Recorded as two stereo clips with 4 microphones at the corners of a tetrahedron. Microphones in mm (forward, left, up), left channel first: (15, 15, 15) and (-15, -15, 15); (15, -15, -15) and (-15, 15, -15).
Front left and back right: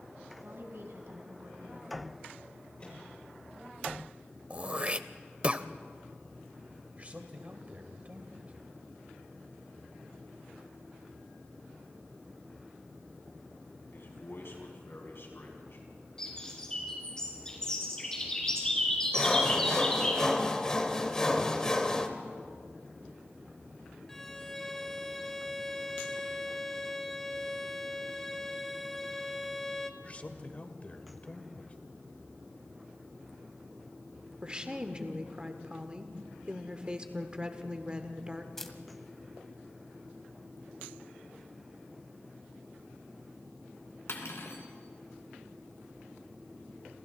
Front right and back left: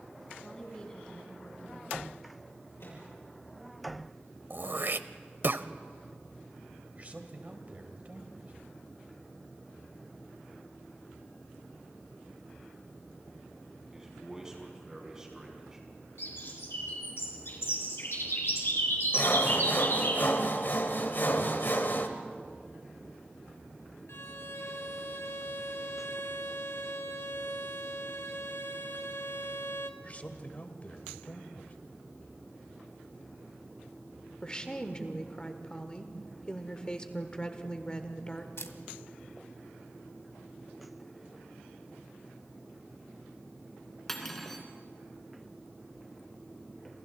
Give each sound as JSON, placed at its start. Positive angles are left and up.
{"t": 0.4, "sound": "a woman speaking", "azimuth_deg": -120, "distance_m": 3.0}
{"t": 2.8, "sound": "a microwave", "azimuth_deg": -20, "distance_m": 8.5}
{"t": 4.5, "sound": "throat clearing", "azimuth_deg": 165, "distance_m": 0.6}
{"t": 6.9, "sound": "a man speaking", "azimuth_deg": 175, "distance_m": 2.5}
{"t": 13.9, "sound": "a man speaking", "azimuth_deg": 55, "distance_m": 4.5}
{"t": 16.2, "sound": "a bird", "azimuth_deg": -30, "distance_m": 4.5}
{"t": 19.1, "sound": "sawing", "azimuth_deg": -30, "distance_m": 1.5}
{"t": 24.1, "sound": "a violin", "azimuth_deg": -40, "distance_m": 1.1}
{"t": 30.0, "sound": "a man speaking", "azimuth_deg": -5, "distance_m": 1.6}
{"t": 34.4, "sound": "a woman speaking", "azimuth_deg": -95, "distance_m": 1.2}
{"t": 38.6, "sound": "a camera shutter", "azimuth_deg": -40, "distance_m": 1.2}
{"t": 44.1, "sound": "cutlery clinking", "azimuth_deg": 35, "distance_m": 2.5}